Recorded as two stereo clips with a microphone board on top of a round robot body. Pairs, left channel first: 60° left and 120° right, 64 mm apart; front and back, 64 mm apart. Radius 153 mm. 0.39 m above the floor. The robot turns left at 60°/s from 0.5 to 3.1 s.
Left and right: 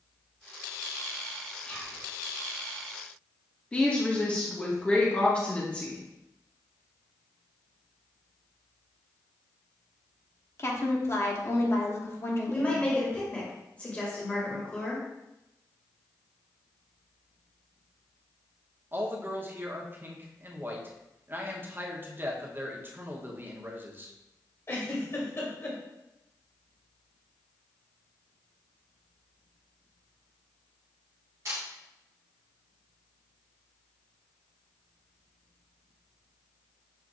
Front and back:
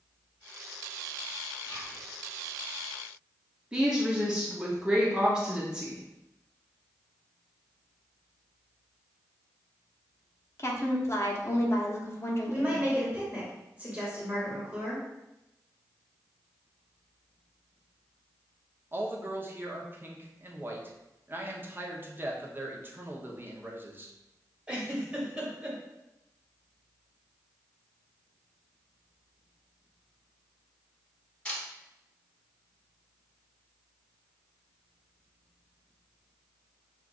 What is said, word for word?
These resisted with great obstinacy. Catherine replied only by a look of wondering We might make it a picnic, suggested Margaret McClure. All the girls here are pink and white, and I am tired to death of their eternal lily and roses.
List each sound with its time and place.
1.7 s whispering: 5° right, 2.0 m; by 2.1 s 30° right, 2.0 m
3.7 s a woman speaking: 115° left, 1.0 m
10.6 s a woman speaking: 30° left, 1.1 m
12.5 s a woman speaking: 120° left, 1.5 m
18.9 s a man speaking: 150° right, 1.0 m
24.7 s a giggle: 105° left, 1.5 m
31.4 s a camera shutter: 75° right, 1.0 m